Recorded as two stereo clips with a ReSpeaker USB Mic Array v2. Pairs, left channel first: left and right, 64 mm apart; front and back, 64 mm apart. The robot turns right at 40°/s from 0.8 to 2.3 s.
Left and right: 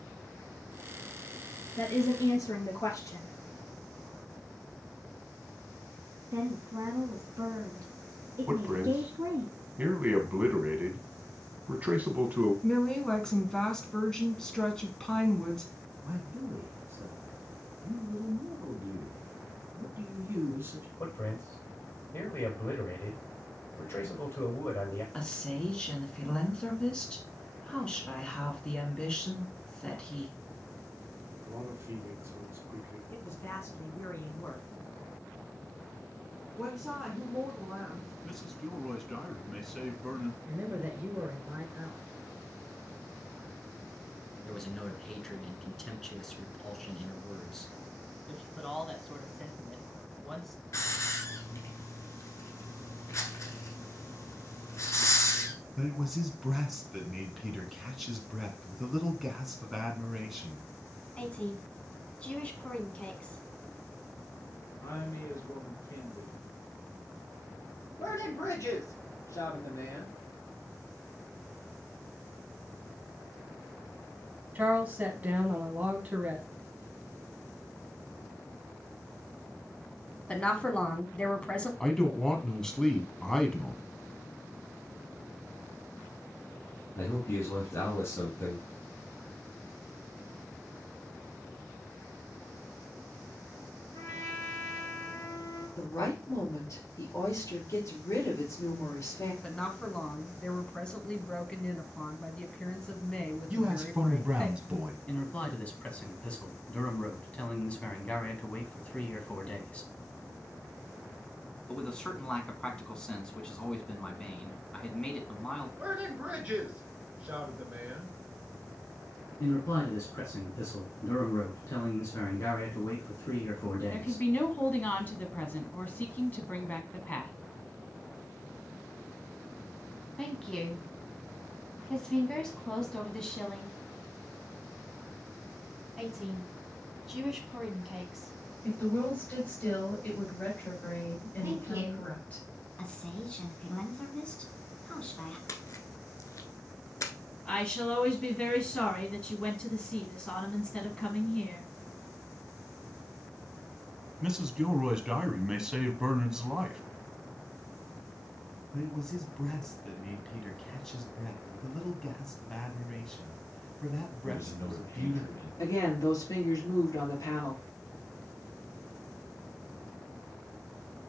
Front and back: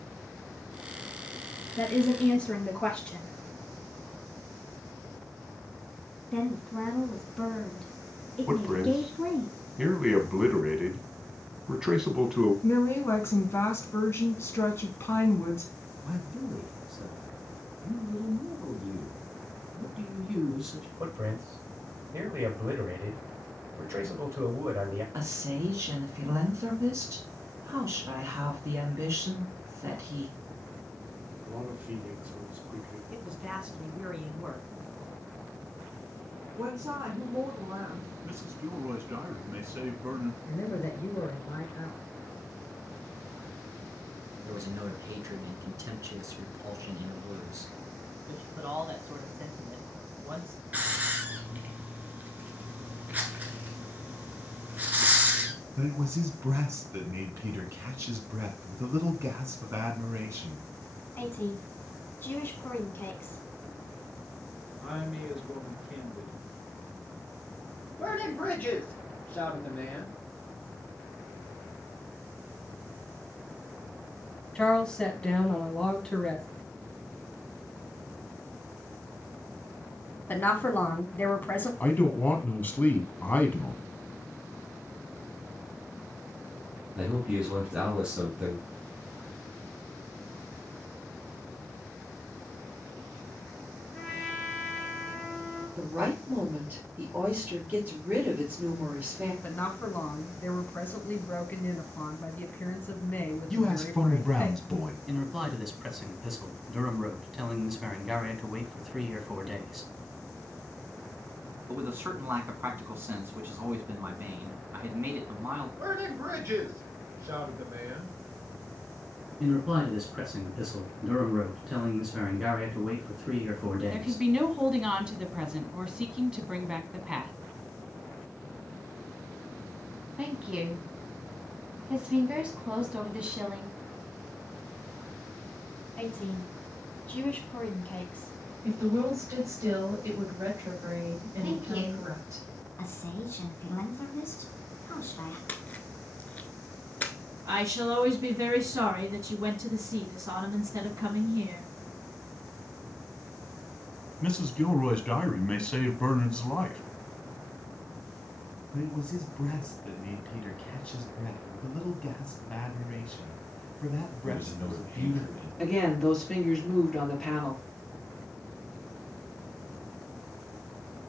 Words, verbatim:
That isn't answering the question. Then the flannel was burned. It Footprints, made a gay flame. Nearly obliterated, were traceable to a... Nearly like some vast virgin stretch of pine woods. Why, Billy, so you little mortal you. What do you use such... Footprints, nearly obliterated, were traceable to a wood on the... A sage and a philanthropist? How should I have the ambition? Said he. A lot of feelings rose quickly. It was vastly wearying work. What's I? Who mowed the land? Missus Gilroy's diary may save Vernon. Remember that you are in my power. There was a note of hatred and contemptuous repulsion in her words. But she put all that sort of sentiment once... But it was his breast that made Peter catch his breath with a little gasp of admiration. eighteen. Jewish purim cakes. I may as well be candid. Burning bridges! Shouted the man. Charles sat down on a log to rest. But not for long. There were present... I don't want no sleep. I don't. I hope he has left Alice something. The right moment, the oyster gets rid of its numerous fangs. But not for long. They were presently broken in upon by the appearance of May with you ask Farmer Brown's boy. In reply to this pressing epistle, Durham wrote, telling Miss Berengaria to wait for three or four days. But with a certain lack of practical sense which has always been my bane, I had made it a mild... Burning bridges! Shouted the man. In reply to this pressing epistle, Durham wrote, telling Miss Berengaria to wait for three or four days. There could be no holding on to the present or seeking to bring back the past. Thank you. His fingers closed over the shilling. eighteen. Jewish purim cakes. If the world stood still, it would retrograde and Thank become you. corrupt. A sage and a philanthropist? How should I... I shall always be very sorry that you went to the sea this autumn instead of coming here. Missus Gilroy's diary may save Bernard's life. But it was his breast that made Peter catch his breath with a little gasp of admiration. For that breast was a beautiful... Again, those fingers moved on the panel.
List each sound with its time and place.
1.8 s a woman speaking: 50° left, 2.5 m; by 3.3 s 70° left, 2.5 m
6.3 s a woman speaking: 85° right, 1.4 m
8.5 s a man speaking: 110° right, 1.3 m
12.6 s a woman speaking: 15° left, 1.7 m
16.0 s a man speaking: 105° right, 1.8 m
21.0 s a man speaking: 135° left, 5 m
25.1 s a woman speaking: 160° left, 2.5 m
31.4 s a man speaking: 130° right, 2 m
33.1 s a man speaking: 110° left, 1.7 m
36.6 s a woman speaking: 175° left, 2 m
38.2 s a man speaking: 175° left, 1.9 m
40.5 s a man speaking: 30° right, 2 m
44.5 s a man speaking: 175° left, 1.9 m
48.3 s a man speaking: 175° left, 1.5 m
50.7 s a hiss: 120° left, 1.3 m
55.8 s a man speaking: 175° right, 1.4 m
61.2 s a woman speaking: 30° left, 1.5 m
64.8 s a woman speaking: 100° left, 2.5 m
68.0 s a man speaking: 65° left, 4 m
74.5 s a woman speaking: 65° right, 1.2 m
80.3 s a woman speaking: 30° left, 1.2 m
81.8 s a man speaking: 20° left, 1.1 m
87.0 s a man speaking: 110° left, 2 m
93.9 s a trumpet: 80° left, 5 m
95.8 s a woman speaking: 120° left, 4 m
99.4 s a woman speaking: 25° left, 1.4 m
103.5 s a man speaking: 75° right, 1.0 m
105.1 s a man speaking: 100° left, 1.3 m
111.7 s a man speaking: 160° left, 1.7 m
115.8 s a man speaking: 155° right, 3 m
119.4 s a man speaking: 95° left, 1.8 m
123.9 s a woman speaking: 120° left, 1.1 m
130.2 s a woman speaking: 150° left, 1.1 m
136.0 s a woman speaking: 10° right, 1.0 m
138.6 s a woman speaking: 155° left, 4 m
141.4 s a woman speaking: 115° right, 2.5 m
142.8 s a woman speaking: 25° left, 1.7 m
145.5 s a splash: 60° left, 0.7 m
147.4 s a woman speaking: 160° left, 3.5 m
154.2 s a man speaking: 35° right, 1.1 m
158.7 s a man speaking: 25° left, 1.2 m
164.2 s a man speaking: 55° left, 3.5 m
165.6 s a woman speaking: 85° left, 3.5 m